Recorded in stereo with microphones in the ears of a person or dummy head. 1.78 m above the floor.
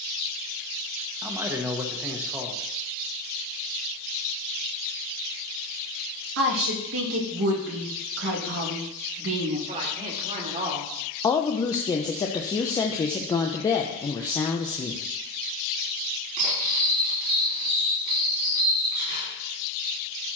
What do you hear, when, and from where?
1.2 s a man speaking: 10° right (ahead or behind), 1.0 m
6.4 s a woman speaking: 70° right (ahead or behind), 2 m
9.7 s a woman speaking: 35° right (ahead or behind), 2 m
11.2 s a woman speaking: 20° left (ahead or behind), 0.6 m
16.4 s cutlery clinking: 55° right (ahead or behind), 3.5 m